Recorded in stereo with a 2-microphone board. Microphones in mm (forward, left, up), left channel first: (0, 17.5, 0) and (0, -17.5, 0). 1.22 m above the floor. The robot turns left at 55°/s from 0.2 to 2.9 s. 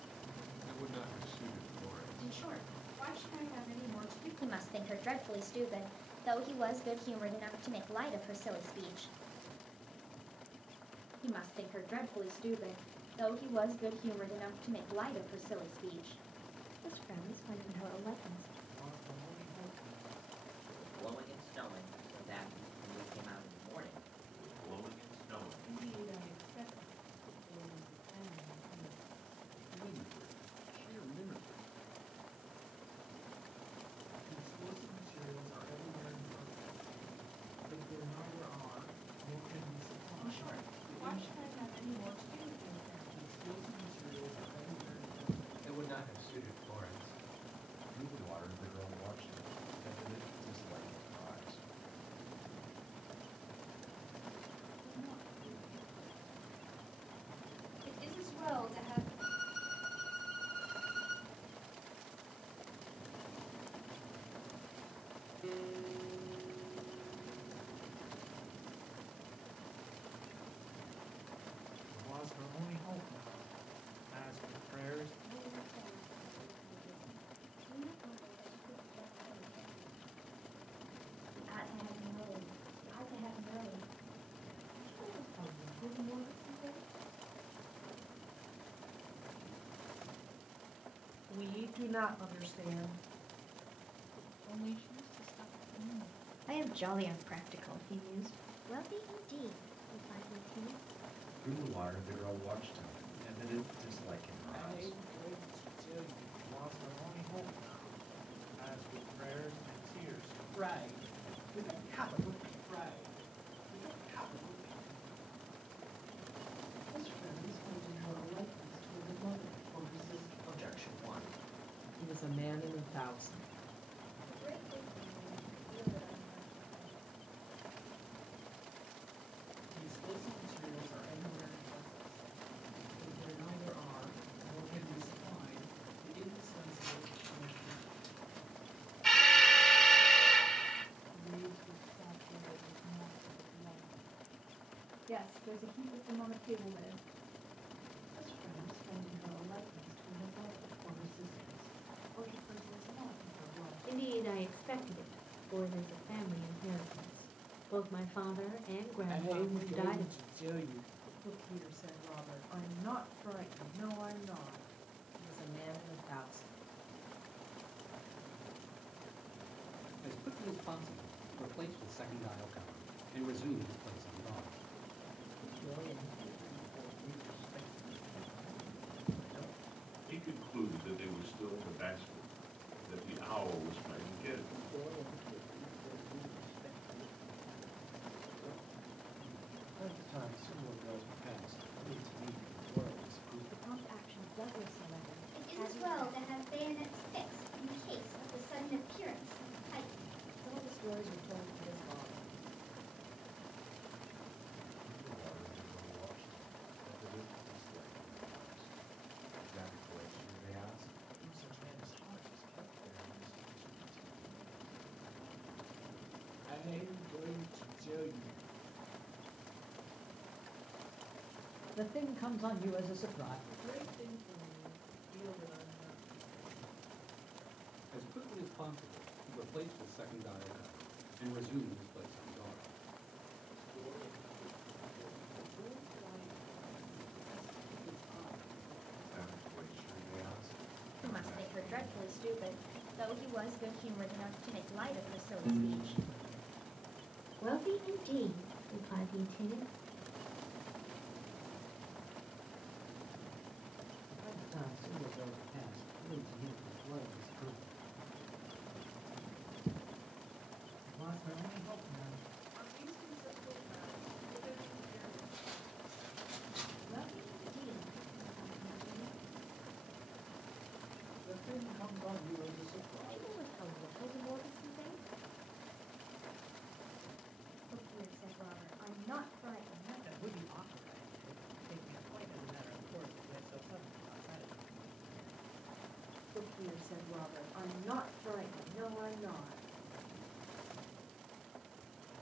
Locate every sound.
0.7 s a man speaking: 175° right, 0.6 m; by 2.4 s 95° left, 0.6 m
2.2 s a woman speaking: 35° left, 3.5 m; by 4.3 s 5° right, 3.5 m
4.4 s a woman speaking: centre (ahead or behind), 0.6 m
11.2 s a woman speaking: 30° left (ahead or behind), 1.0 m
16.8 s a woman speaking: 75° left (ahead or behind), 0.6 m
18.6 s a man speaking: 65° right (ahead or behind), 2.5 m
20.7 s a man speaking: 30° right (ahead or behind), 2.5 m
24.3 s a man speaking: 40° right (ahead or behind), 1.7 m
25.6 s a woman speaking: 25° right (ahead or behind), 2 m
29.7 s a man speaking: 35° left (ahead or behind), 0.6 m
34.3 s a man speaking: 70° right (ahead or behind), 1.2 m
40.2 s a woman speaking: 35° right (ahead or behind), 3 m
43.1 s a man speaking: 25° left (ahead or behind), 1.8 m
45.6 s a man speaking: 65° left (ahead or behind), 1.4 m
47.9 s a man speaking: 20° left (ahead or behind), 0.8 m
54.8 s a woman speaking: 50° right (ahead or behind), 3 m
57.8 s a woman speaking: 25° right (ahead or behind), 3 m
59.2 s a violin: 5° right (ahead or behind), 1.8 m
65.4 s a guitar: 25° right (ahead or behind), 0.6 m
71.9 s a man speaking: 20° right (ahead or behind), 0.6 m
75.2 s a woman speaking: 50° left (ahead or behind), 1.0 m
81.3 s a woman speaking: 45° right (ahead or behind), 2.5 m
84.8 s a woman speaking: 75° right (ahead or behind), 2.0 m
91.3 s a woman speaking: 55° right (ahead or behind), 0.8 m
94.5 s a woman speaking: 40° left (ahead or behind), 0.7 m
96.5 s a woman speaking: 30° right (ahead or behind), 0.8 m
98.7 s a woman speaking: 35° left (ahead or behind), 0.5 m
101.4 s a man speaking: 25° right (ahead or behind), 3 m
104.5 s a man speaking: centre (ahead or behind), 0.8 m
106.4 s a man speaking: 55° right (ahead or behind), 1.7 m
110.5 s a man speaking: centre (ahead or behind), 1.3 m
112.7 s a man speaking: 40° right (ahead or behind), 1.7 m
116.9 s a woman speaking: 5° left (ahead or behind), 2 m
120.5 s a man speaking: 25° right (ahead or behind), 3.5 m
122.0 s a woman speaking: 50° left (ahead or behind), 0.5 m
124.3 s a woman speaking: 30° right (ahead or behind), 3 m
129.7 s a man speaking: 15° left (ahead or behind), 1.8 m
136.7 s crumpling: 5° left (ahead or behind), 2.5 m
139.0 s an alarm: 15° left (ahead or behind), 0.5 m
141.1 s a woman speaking: 25° left (ahead or behind), 0.6 m
145.1 s a woman speaking: 80° right, 1.0 m
148.2 s a woman speaking: 40° right (ahead or behind), 2 m
153.9 s a woman speaking: 50° left (ahead or behind), 0.6 m
159.1 s a man speaking: 45° right (ahead or behind), 0.6 m
161.2 s a woman speaking: 25° right (ahead or behind), 1.0 m
165.2 s a woman speaking: 35° left (ahead or behind), 1.0 m
170.0 s a man speaking: 5° left (ahead or behind), 0.6 m
175.4 s a man speaking: 60° left (ahead or behind), 0.8 m
180.1 s a man speaking: 25° right (ahead or behind), 2.5 m
184.5 s a man speaking: 85° right, 1.3 m
189.7 s a man speaking: 55° right (ahead or behind), 1.0 m
193.5 s a woman speaking: 20° left (ahead or behind), 0.5 m
195.3 s a woman speaking: 30° left (ahead or behind), 1.5 m
200.4 s a woman speaking: 35° right (ahead or behind), 1.4 m
204.9 s a man speaking: 40° right (ahead or behind), 1.7 m
209.4 s a man speaking: 40° right (ahead or behind), 1.5 m
211.1 s a man speaking: 20° right (ahead or behind), 3.5 m
216.5 s a man speaking: 10° right (ahead or behind), 0.7 m
221.8 s a man speaking: 25° left (ahead or behind), 0.5 m
223.5 s a woman speaking: 60° right (ahead or behind), 2.5 m
227.9 s a man speaking: 85° right, 1.5 m
233.5 s a man speaking: 15° right (ahead or behind), 2 m
235.4 s a man speaking: 55° right (ahead or behind), 3 m
239.0 s a man speaking: 50° right (ahead or behind), 3.5 m
241.0 s a woman speaking: 30° right (ahead or behind), 0.8 m
245.4 s a piano: 15° right (ahead or behind), 3 m
247.4 s a woman speaking: 60° left (ahead or behind), 0.7 m
254.1 s a man speaking: 90° right, 1.5 m
260.9 s a man speaking: 70° right (ahead or behind), 1.4 m
262.5 s a woman speaking: 40° right (ahead or behind), 1.4 m
265.3 s footsteps: 15° right (ahead or behind), 3.5 m; by 266.8 s 30° right (ahead or behind), 3 m
266.9 s a woman speaking: 70° right (ahead or behind), 1.6 m
271.2 s a man speaking: 65° right (ahead or behind), 2 m
273.0 s a woman speaking: 55° left (ahead or behind), 0.5 m
277.7 s a woman speaking: 70° right (ahead or behind), 0.9 m
280.1 s a man speaking: 80° right, 0.7 m
286.3 s a woman speaking: 55° right (ahead or behind), 1.4 m